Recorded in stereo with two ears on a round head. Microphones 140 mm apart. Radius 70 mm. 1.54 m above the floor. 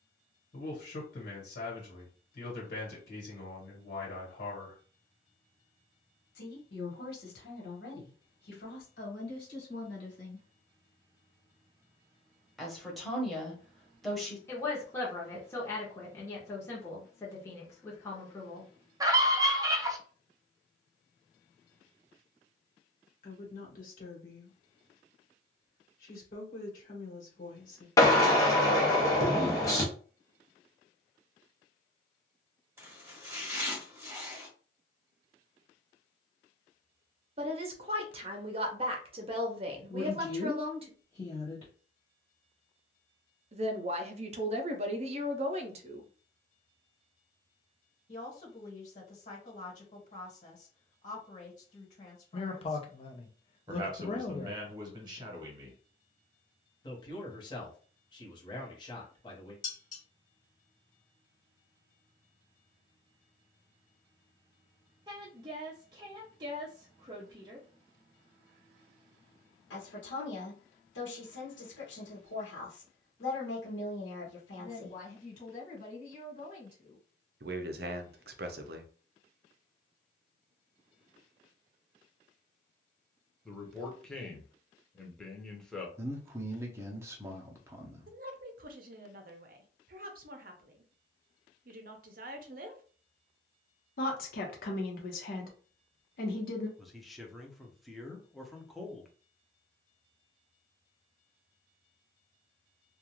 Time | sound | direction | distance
0.5 | a man speaking | 55° left (ahead or behind) | 1.3 m
6.3 | a woman speaking | 65° left (ahead or behind) | 1.3 m
9.0 | a woman speaking | 60° left (ahead or behind) | 1.4 m
12.6 | a woman speaking | centre (ahead or behind) | 1.0 m
14.5 | a woman speaking | 20° left (ahead or behind) | 0.8 m
19.0 | a scream | 25° right (ahead or behind) | 0.6 m
23.2 | a woman speaking | 55° left (ahead or behind) | 1.2 m
28.0 | a drill | 20° left (ahead or behind) | 0.8 m
32.8 | chopping | 15° right (ahead or behind) | 1.4 m
37.4 | a woman speaking | 40° right (ahead or behind) | 0.7 m
39.9 | a woman speaking | 35° left (ahead or behind) | 0.8 m
43.5 | a woman speaking | 40° right (ahead or behind) | 0.6 m
48.1 | a woman speaking | 50° left (ahead or behind) | 1.4 m
52.3 | a man speaking | 35° left (ahead or behind) | 0.6 m
53.7 | a man speaking | 30° right (ahead or behind) | 1.1 m
56.8 | a man speaking | 30° left (ahead or behind) | 1.2 m
59.6 | dishes clattering | 55° left (ahead or behind) | 1.4 m
65.1 | a woman speaking | 25° right (ahead or behind) | 0.5 m
69.7 | a woman speaking | 85° left | 1.0 m
74.6 | a woman speaking | 45° left (ahead or behind) | 1.4 m
77.4 | a man speaking | 70° right (ahead or behind) | 0.5 m
83.5 | a man speaking | 5° left (ahead or behind) | 0.8 m
86.0 | a man speaking | 15° right (ahead or behind) | 0.7 m
88.1 | a woman speaking | 60° right (ahead or behind) | 0.6 m
94.0 | a woman speaking | 60° left (ahead or behind) | 0.9 m
96.8 | a man speaking | centre (ahead or behind) | 0.6 m